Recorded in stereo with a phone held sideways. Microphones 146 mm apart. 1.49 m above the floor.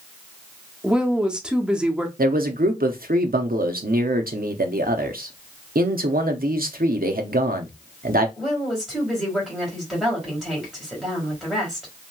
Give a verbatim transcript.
Will was too busy working. There was a group of three bungalows nearer to me than the others. Into one of these three they had gone, and I... Will was too busy working at his developing tank to sit down with the rest.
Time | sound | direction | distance
0.8 | a woman speaking | 5° right (ahead or behind) | 0.6 m
2.2 | a man speaking | 80° right | 0.7 m
8.4 | a woman speaking | 5° right (ahead or behind) | 1.7 m